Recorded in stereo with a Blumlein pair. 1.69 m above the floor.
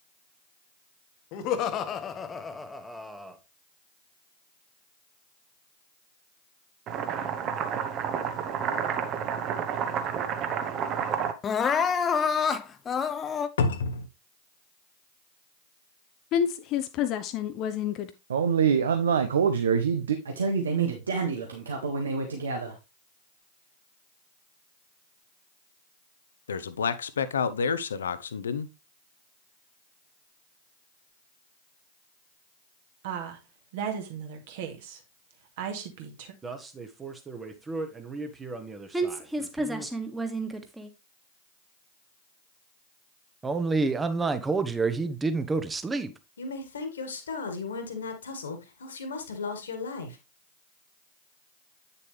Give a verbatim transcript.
Hence, his possession was in good. Only, unlike Olgier, he did. I tell you, they made a dandy-looking couple when they were together. There's a black speck out there, said Oxenden. Ah, that is another case. I should be turned. Thus, they force their way through it and reappear on the other Hence, side. Hence, his possession was in good faith. Only, unlike Olgier, he didn't go to sleep. You may thank your stars you weren't in that tussle, else you must have lost your life.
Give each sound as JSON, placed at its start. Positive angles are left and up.
{"t": 1.3, "sound": "laughter", "azimuth_deg": 45, "distance_m": 1.3}
{"t": 6.9, "sound": "boiling", "azimuth_deg": -35, "distance_m": 1.1}
{"t": 11.4, "sound": "crying", "azimuth_deg": 20, "distance_m": 0.6}
{"t": 13.6, "sound": "a cupboard door", "azimuth_deg": 60, "distance_m": 0.8}
{"t": 16.3, "sound": "a woman speaking", "azimuth_deg": 40, "distance_m": 0.7}
{"t": 18.3, "sound": "a man speaking", "azimuth_deg": -65, "distance_m": 0.8}
{"t": 20.2, "sound": "a man speaking", "azimuth_deg": -70, "distance_m": 1.6}
{"t": 26.5, "sound": "a man speaking", "azimuth_deg": 70, "distance_m": 0.7}
{"t": 33.0, "sound": "a woman speaking", "azimuth_deg": -50, "distance_m": 2.0}
{"t": 36.4, "sound": "a man speaking", "azimuth_deg": -20, "distance_m": 1.2}
{"t": 38.9, "sound": "a woman speaking", "azimuth_deg": -5, "distance_m": 1.7}
{"t": 43.4, "sound": "a man speaking", "azimuth_deg": -15, "distance_m": 1.0}
{"t": 46.4, "sound": "a man speaking", "azimuth_deg": 65, "distance_m": 1.8}